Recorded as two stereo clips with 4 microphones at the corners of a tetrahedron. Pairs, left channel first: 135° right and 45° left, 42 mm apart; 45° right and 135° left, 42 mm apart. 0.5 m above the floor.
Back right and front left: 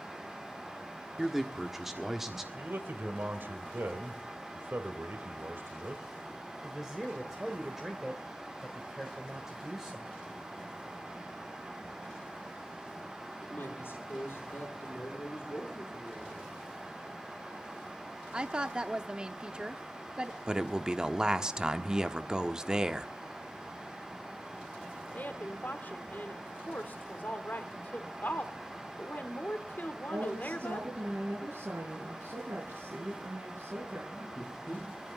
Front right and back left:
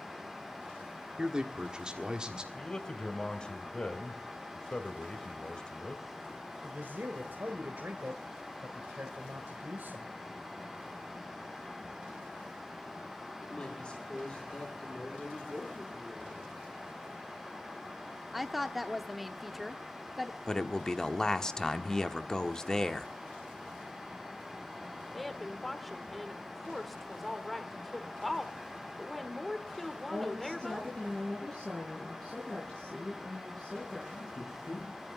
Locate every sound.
1.2 s a man speaking: 115° left, 1.4 m
2.5 s a man speaking: 25° left, 1.8 m
6.6 s a man speaking: 125° left, 1.6 m
13.4 s a woman speaking: 105° right, 7.5 m
18.3 s a woman speaking: 55° left, 0.7 m
20.5 s a man speaking: 5° left, 0.7 m
25.1 s a woman speaking: 130° right, 1.4 m
30.1 s a woman speaking: 35° left, 5 m
34.1 s a man speaking: 65° right, 9.5 m